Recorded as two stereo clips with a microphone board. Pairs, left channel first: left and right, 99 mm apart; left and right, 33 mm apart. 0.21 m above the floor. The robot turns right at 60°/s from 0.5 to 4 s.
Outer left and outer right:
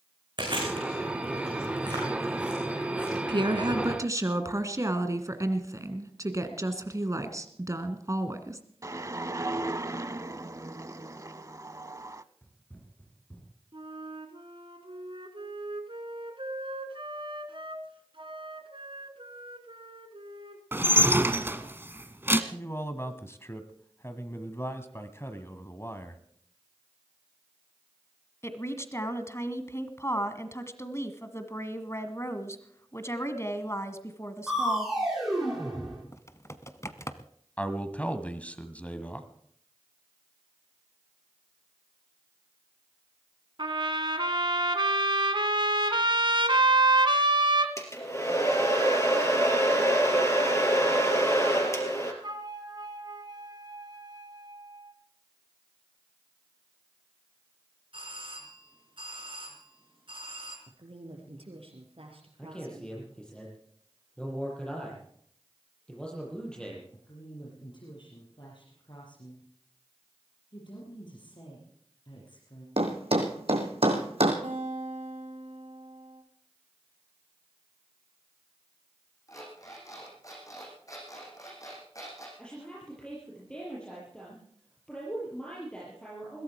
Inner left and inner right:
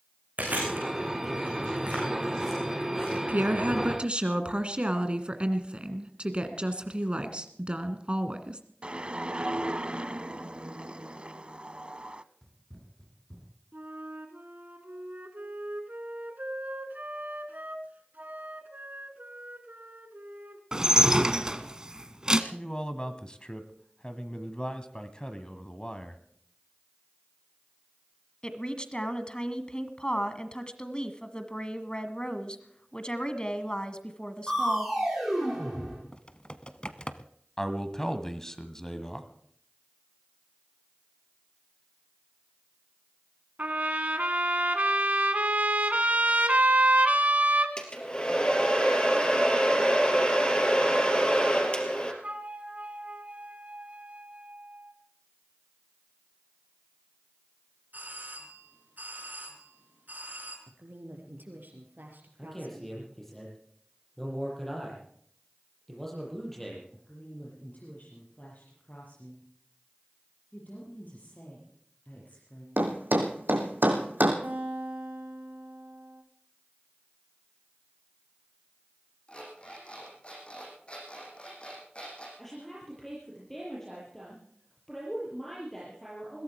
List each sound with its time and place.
0.4 s chewing: 50° right (ahead or behind), 7.5 m; by 3.2 s 30° left (ahead or behind), 7.5 m
3.3 s a woman speaking: 85° right, 1.8 m; by 8.6 s 40° right, 1.8 m
8.8 s a whoosh: 35° right (ahead or behind), 0.6 m
12.4 s running footsteps: 15° left (ahead or behind), 4.5 m
13.7 s a flute: 60° right (ahead or behind), 1.9 m
20.7 s dishes clattering: 25° right (ahead or behind), 1.1 m
22.5 s a man speaking: 25° left (ahead or behind), 1.5 m
28.4 s a woman speaking: 30° left (ahead or behind), 1.6 m
34.5 s crushing: 5° right (ahead or behind), 7.5 m
36.1 s typing on a keyboard: 30° left (ahead or behind), 0.7 m
37.6 s a man speaking: 15° left (ahead or behind), 1.4 m
43.6 s a trumpet: 55° right (ahead or behind), 1.7 m
47.8 s a hair dryer: 30° left (ahead or behind), 3.5 m
52.2 s a flute: 45° right (ahead or behind), 1.6 m
57.9 s a doorbell: 60° right (ahead or behind), 4.5 m
60.7 s a woman speaking: 70° right (ahead or behind), 4.5 m
62.4 s a man speaking: 10° left (ahead or behind), 7.5 m
66.9 s a woman speaking: 50° left (ahead or behind), 5.5 m
72.8 s a thud: 80° right, 3 m
74.4 s a guitar: 85° right, 5 m
79.3 s an alarm clock: 35° left (ahead or behind), 6 m
82.4 s a woman speaking: 10° left (ahead or behind), 6.5 m